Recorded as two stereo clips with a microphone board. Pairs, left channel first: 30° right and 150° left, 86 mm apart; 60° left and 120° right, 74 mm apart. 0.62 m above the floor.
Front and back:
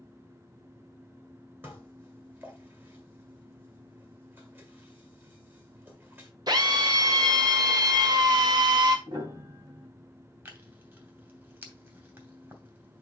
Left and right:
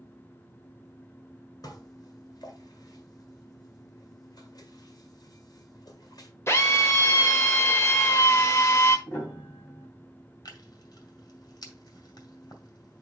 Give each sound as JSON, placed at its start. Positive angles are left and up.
{"t": 1.6, "sound": "dishes clattering", "azimuth_deg": 85, "distance_m": 2.0}
{"t": 6.5, "sound": "a drill", "azimuth_deg": 115, "distance_m": 1.3}
{"t": 9.1, "sound": "a piano", "azimuth_deg": 120, "distance_m": 3.0}
{"t": 10.4, "sound": "tearing paper", "azimuth_deg": 85, "distance_m": 2.0}